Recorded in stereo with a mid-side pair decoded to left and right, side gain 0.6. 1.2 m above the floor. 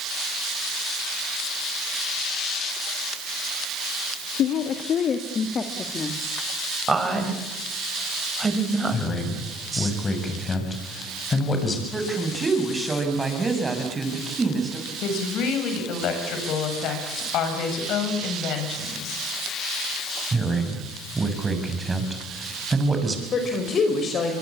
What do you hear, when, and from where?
4.3 s a woman speaking: 60° left, 1.9 m; by 6.3 s 30° left, 3 m
6.9 s a woman speaking: 15° right, 7.5 m
8.9 s a man speaking: 25° left, 7.5 m
11.9 s a woman speaking: 15° right, 7 m
15.0 s a woman speaking: 60° left, 7.5 m
20.3 s a man speaking: 15° right, 6.5 m
23.3 s a woman speaking: 45° left, 5 m